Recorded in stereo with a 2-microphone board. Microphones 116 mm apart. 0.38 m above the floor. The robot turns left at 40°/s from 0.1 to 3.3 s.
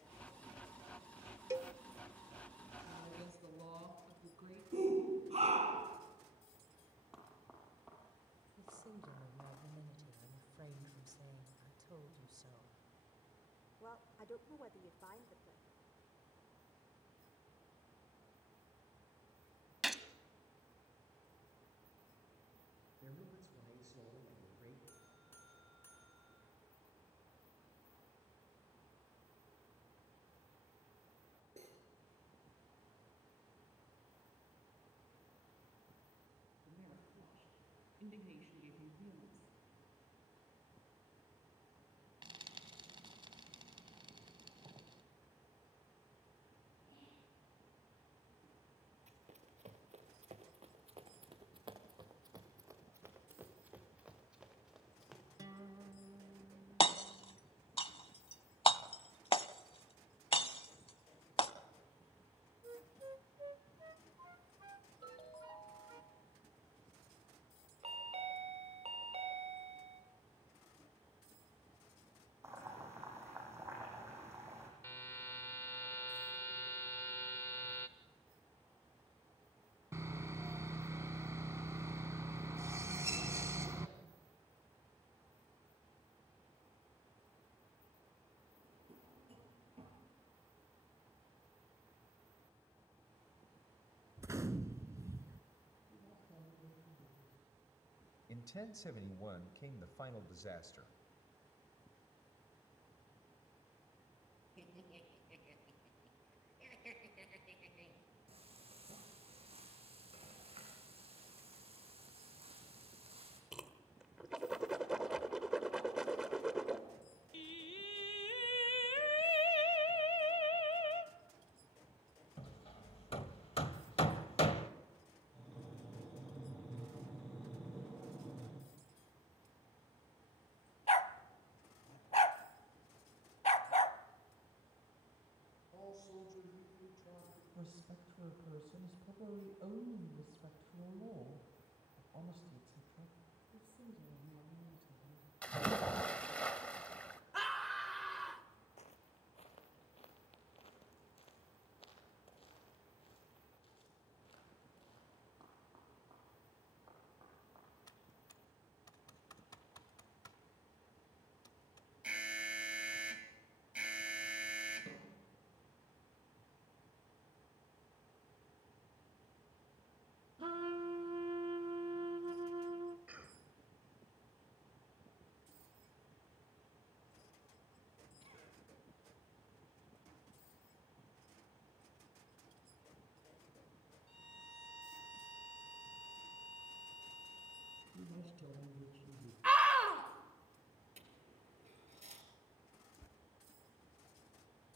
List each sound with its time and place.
1.5 s a cowbell: 25° right (ahead or behind), 1.0 m; by 1.7 s 30° right (ahead or behind), 1.0 m
2.9 s a woman speaking: 75° right (ahead or behind), 4.5 m; by 4.6 s 65° right (ahead or behind), 4.5 m
4.7 s a shout: 70° right (ahead or behind), 3.5 m
7.1 s knocking: 5° right (ahead or behind), 8 m
8.6 s a woman speaking: 35° right (ahead or behind), 1.7 m
13.8 s a woman speaking: 25° left (ahead or behind), 1.1 m
19.8 s a gunshot: centre (ahead or behind), 1.0 m
23.0 s a man speaking: 30° right (ahead or behind), 7 m
24.9 s a buzzer: 20° left (ahead or behind), 5 m
31.6 s cutlery clinking: 80° right, 4.5 m
36.6 s a woman speaking: 80° right, 8.5 m
42.2 s frying: 45° right (ahead or behind), 2 m
46.9 s whispering: 25° left (ahead or behind), 10 m
49.1 s running footsteps: 85° right, 3 m; by 55.3 s centre (ahead or behind), 4 m
55.4 s a guitar: 30° right (ahead or behind), 0.9 m
56.8 s hammering: 50° left (ahead or behind), 0.6 m
62.6 s a flute: 40° right (ahead or behind), 0.7 m
65.0 s a ringtone: 55° left (ahead or behind), 5.5 m
67.8 s a chime: 75° right (ahead or behind), 1.6 m
72.4 s boiling: 25° right (ahead or behind), 8.5 m
74.8 s a buzzer: 20° left (ahead or behind), 1.1 m
79.9 s sawing: 25° right (ahead or behind), 1.7 m
88.6 s a drawer: 55° right (ahead or behind), 5 m
94.2 s a gunshot: 25° right (ahead or behind), 0.8 m
95.9 s a man speaking: 10° left (ahead or behind), 8.5 m
98.3 s a man speaking: 30° left (ahead or behind), 1.5 m
104.6 s laughter: 5° left (ahead or behind), 6 m
108.3 s frying: 55° right (ahead or behind), 3.5 m
113.5 s a whoosh: 5° right (ahead or behind), 1.6 m
117.3 s singing: 55° left (ahead or behind), 0.5 m
122.4 s hammering: 60° left (ahead or behind), 0.8 m
125.3 s breathing: centre (ahead or behind), 9.5 m
130.9 s a dog barking: 70° left (ahead or behind), 0.6 m
135.7 s a man speaking: 35° left (ahead or behind), 8.5 m
137.6 s a woman speaking: 60° right (ahead or behind), 2.5 m
143.5 s a woman speaking: 50° right (ahead or behind), 7 m
145.4 s a splash: 10° left (ahead or behind), 1.2 m
147.3 s a scream: centre (ahead or behind), 1.3 m
148.8 s footsteps: 75° left (ahead or behind), 1.6 m; by 155.3 s 50° left (ahead or behind), 10 m
155.4 s knocking: 40° right (ahead or behind), 9.5 m
157.9 s typing on a keyboard: 35° left (ahead or behind), 1.2 m
162.0 s an alarm: 10° right (ahead or behind), 2 m
164.9 s a snare drum: 40° left (ahead or behind), 7 m
170.4 s a trumpet: 50° right (ahead or behind), 0.7 m
173.1 s a cough: 15° right (ahead or behind), 2.5 m
178.2 s a cough: 60° right (ahead or behind), 3 m
184.1 s a violin: 60° left (ahead or behind), 2.5 m
187.9 s a man speaking: 75° right (ahead or behind), 5 m
189.4 s a scream: 10° right (ahead or behind), 1.7 m
191.0 s a dropped coin: 85° right, 3 m
192.9 s tearing paper: 25° left (ahead or behind), 0.7 m